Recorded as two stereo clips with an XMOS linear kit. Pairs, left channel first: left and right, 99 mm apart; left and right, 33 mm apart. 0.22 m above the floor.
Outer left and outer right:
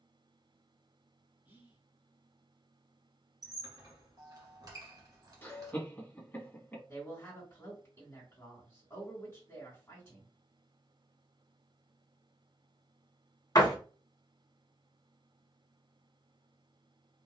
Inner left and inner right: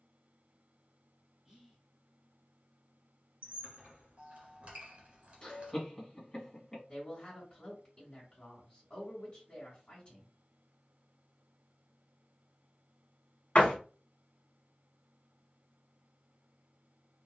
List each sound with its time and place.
1.4 s whispering: 20° right (ahead or behind), 1.7 m
3.4 s a squeak: 35° right (ahead or behind), 1.9 m
5.4 s laughter: 25° left (ahead or behind), 1.5 m
6.9 s a man speaking: 30° left (ahead or behind), 2 m
13.6 s a door slam: 40° left (ahead or behind), 1.5 m